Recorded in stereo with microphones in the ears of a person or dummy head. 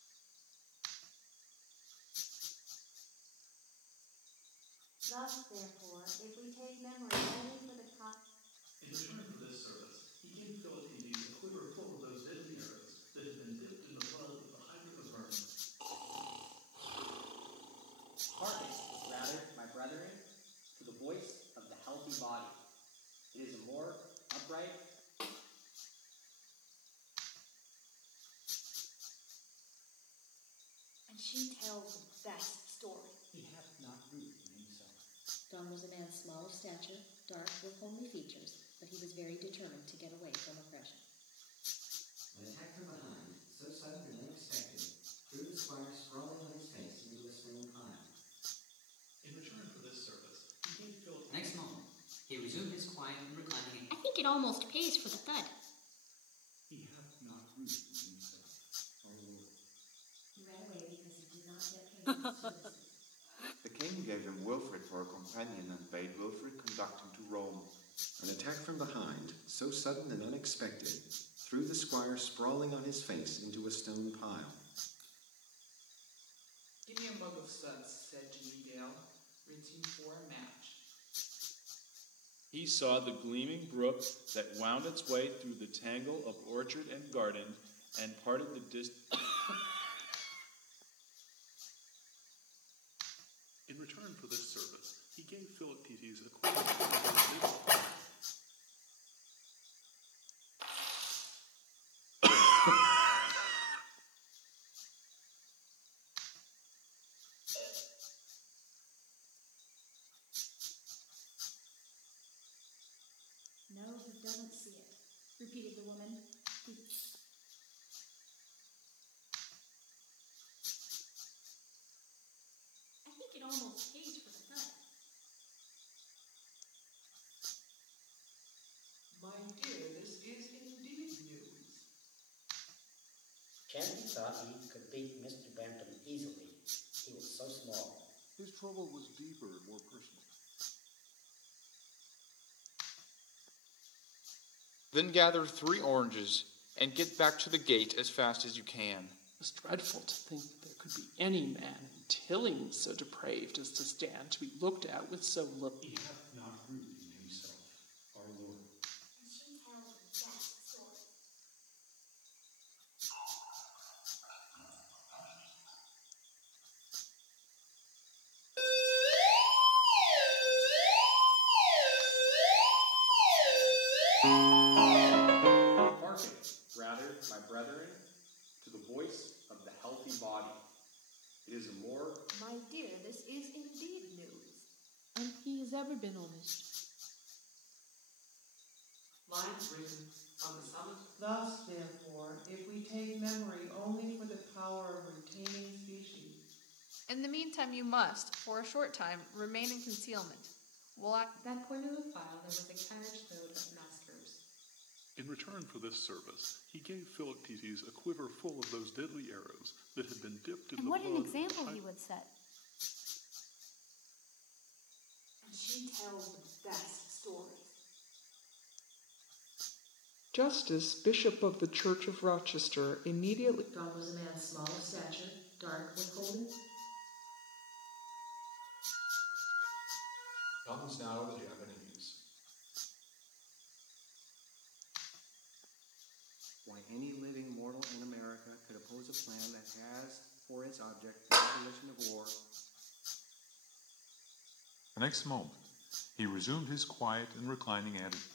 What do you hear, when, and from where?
5.1 s a woman speaking: 20° right (ahead or behind), 6 m
7.1 s a door slam: 45° right (ahead or behind), 6.5 m
8.8 s a man speaking: 80° right, 5 m
15.8 s snoring: 30° right (ahead or behind), 0.9 m
18.4 s a man speaking: 75° right (ahead or behind), 2.5 m
25.2 s a snare drum: 10° left (ahead or behind), 1.9 m
31.1 s a woman speaking: 5° left (ahead or behind), 3 m
33.3 s a man speaking: 15° left (ahead or behind), 2.5 m
35.5 s a woman speaking: 30° left (ahead or behind), 3 m
42.3 s a man speaking: 30° right (ahead or behind), 9 m
49.2 s a man speaking: 40° right (ahead or behind), 6 m
51.3 s a man speaking: 15° left (ahead or behind), 6 m
53.9 s a woman speaking: 40° left (ahead or behind), 1.3 m
56.7 s a man speaking: 85° right, 2 m
60.4 s a woman speaking: 30° right (ahead or behind), 9.5 m
62.1 s laughter: 5° left (ahead or behind), 0.6 m
63.6 s a man speaking: 40° right (ahead or behind), 2.5 m
68.2 s a man speaking: 75° right (ahead or behind), 1.7 m
75.0 s a crack: 70° right (ahead or behind), 4.5 m
76.9 s a woman speaking: 80° right, 4.5 m
82.5 s a man speaking: 45° right (ahead or behind), 1.2 m
89.1 s a cough: 35° right (ahead or behind), 1.7 m
93.7 s a man speaking: 55° right (ahead or behind), 1.3 m
96.4 s a zipper: 15° left (ahead or behind), 1.5 m
100.6 s a dropped coin: 40° right (ahead or behind), 4 m
102.2 s a cough: 85° right, 1.0 m
107.5 s a cowbell: 35° right (ahead or behind), 8.5 m
113.7 s a woman speaking: 55° right (ahead or behind), 2 m
116.9 s a dropped coin: 30° right (ahead or behind), 3.5 m
123.0 s a woman speaking: 55° right (ahead or behind), 3 m
129.1 s a woman speaking: 40° right (ahead or behind), 6 m
133.7 s a man speaking: centre (ahead or behind), 6 m
138.4 s a man speaking: 25° right (ahead or behind), 1.1 m
144.9 s a man speaking: 35° left (ahead or behind), 0.6 m
149.4 s a woman speaking: 30° right (ahead or behind), 0.9 m
155.8 s a man speaking: 35° right (ahead or behind), 6.5 m
159.2 s a woman speaking: 90° right, 8 m
163.1 s a running tap: 60° right (ahead or behind), 9.5 m
168.6 s a siren: 10° left (ahead or behind), 7 m; by 175.1 s 40° right (ahead or behind), 6 m
174.2 s a piano: 40° right (ahead or behind), 0.8 m
176.0 s a man speaking: 15° right (ahead or behind), 2.5 m
182.3 s a woman speaking: 15° right (ahead or behind), 2.5 m
185.2 s a woman speaking: 35° right (ahead or behind), 0.7 m
189.3 s a woman speaking: 75° right (ahead or behind), 7 m
191.2 s a woman speaking: 35° right (ahead or behind), 3.5 m
197.1 s a woman speaking: 65° left (ahead or behind), 0.6 m
201.3 s a woman speaking: 55° right (ahead or behind), 3 m
205.2 s a man speaking: 10° right (ahead or behind), 0.8 m
210.8 s a woman speaking: 40° left (ahead or behind), 0.5 m
215.4 s a woman speaking: 55° right (ahead or behind), 4.5 m
220.3 s a woman speaking: 40° left (ahead or behind), 0.7 m
223.7 s a woman speaking: 25° right (ahead or behind), 5 m
226.5 s a flute: 50° right (ahead or behind), 1.8 m
230.7 s a man speaking: 5° left (ahead or behind), 7 m
236.7 s a man speaking: 75° right (ahead or behind), 0.9 m
241.3 s a clap: 15° right (ahead or behind), 1.1 m
245.0 s a man speaking: 20° left (ahead or behind), 0.7 m